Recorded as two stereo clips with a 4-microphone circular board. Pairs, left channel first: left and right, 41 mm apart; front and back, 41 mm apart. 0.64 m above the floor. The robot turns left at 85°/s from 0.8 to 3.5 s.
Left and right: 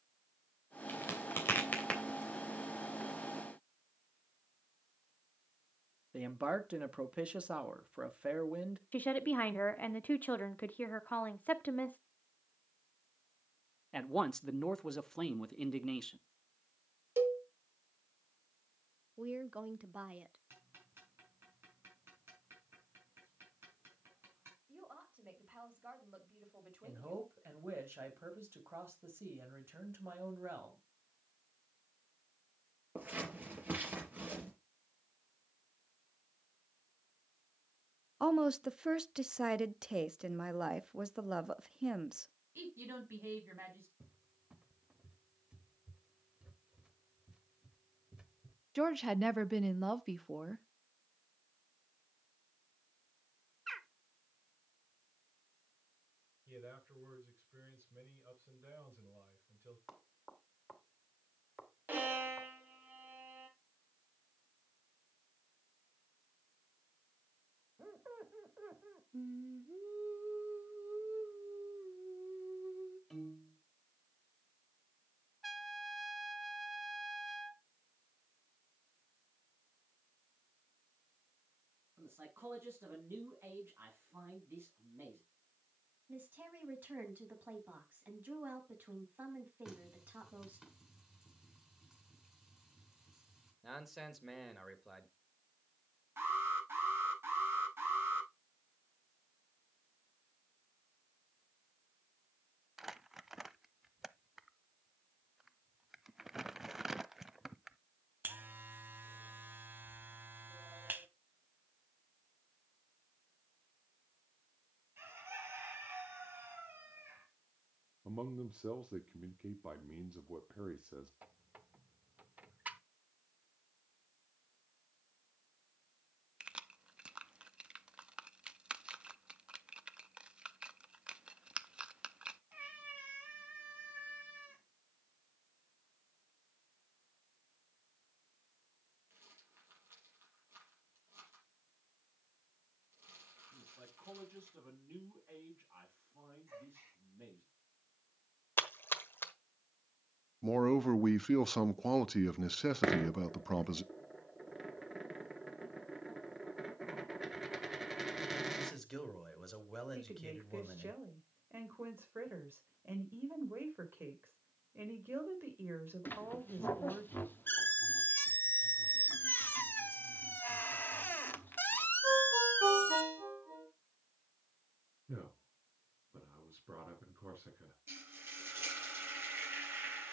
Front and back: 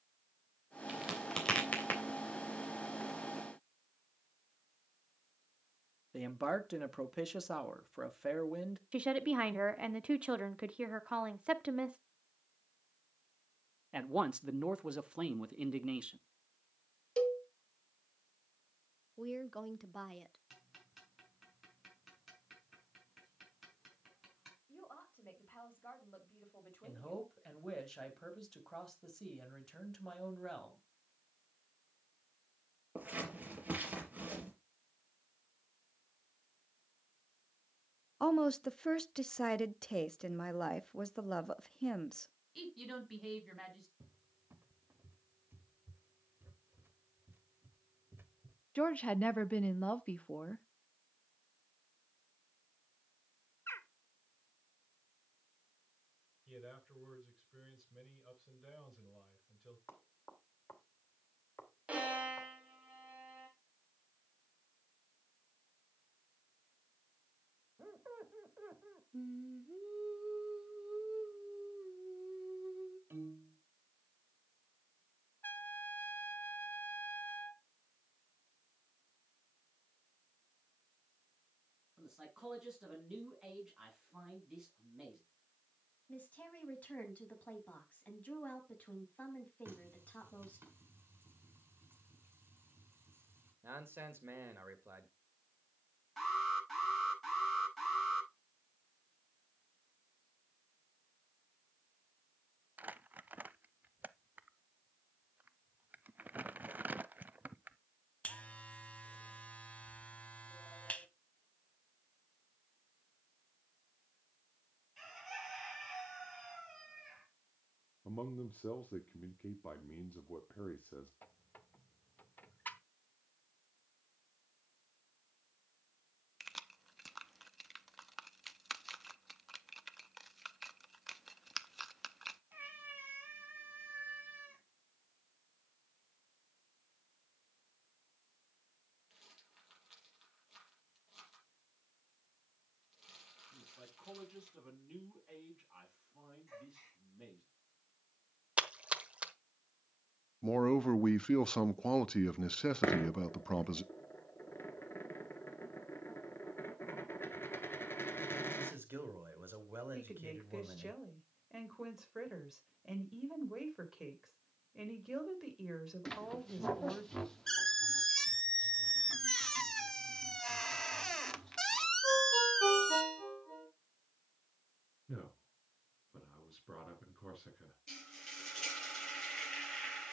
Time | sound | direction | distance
0.9 | a crack | 120° left | 3 m
6.1 | a man speaking | 105° right | 1.2 m
8.9 | a woman speaking | 125° left | 1.0 m
13.9 | a man speaking | 155° left | 0.8 m
17.2 | a cowbell | 65° right | 1.3 m
19.2 | a woman speaking | 80° right | 0.6 m
20.5 | ticking | 95° right | 5.5 m
24.7 | a woman speaking | 40° right | 3.5 m
26.8 | a man speaking | 80° right | 3 m
33.0 | scissors | 130° right | 4.5 m
38.2 | a woman speaking | 45° right | 0.5 m
42.5 | a woman speaking | 90° right | 4.5 m
44.0 | a cupboard door | 155° right | 1.3 m
48.8 | a woman speaking | 5° right | 0.6 m
53.7 | a bird | 5° left | 0.7 m
56.5 | a man speaking | 90° right | 8.5 m
59.9 | knocking | 5° right | 2 m
61.9 | a violin | 125° right | 4.5 m
67.8 | a squeak | 135° right | 1.3 m
69.1 | singing | 110° right | 1.5 m
73.1 | a piano | 175° left | 2 m
75.4 | a trumpet | straight ahead | 0.8 m
82.0 | a man speaking | 105° right | 6 m
86.1 | a woman speaking | 50° right | 4 m
89.7 | a running tap | 165° right | 4 m
93.6 | a man speaking | 175° right | 2.0 m
96.2 | an alarm | 85° right | 7.5 m
102.8 | crumpling | 170° right | 0.6 m
108.2 | a buzzer | 55° right | 1.0 m
115.0 | a bird | 90° right | 3.5 m
118.0 | a man speaking | 35° right | 1.0 m
121.2 | a squeak | 40° right | 0.8 m
126.4 | keys jangling | 90° right | 0.6 m
132.5 | a cat meowing | 140° right | 3.5 m
139.1 | a rattle | 95° right | 6.5 m
143.5 | a man speaking | 105° right | 6 m
146.5 | a gasp | 95° right | 8 m
148.6 | a splash | 120° left | 1.0 m
150.4 | a man speaking | 15° left | 0.5 m
152.8 | a dropped coin | 5° right | 1.4 m
158.6 | a man speaking | 175° left | 2.5 m
159.9 | a woman speaking | 100° right | 3 m
166.1 | a squeak | 75° left | 1.0 m
172.0 | a ringtone | 70° right | 7 m
175.1 | a man speaking | 85° right | 6.5 m
177.9 | frying | 75° right | 6 m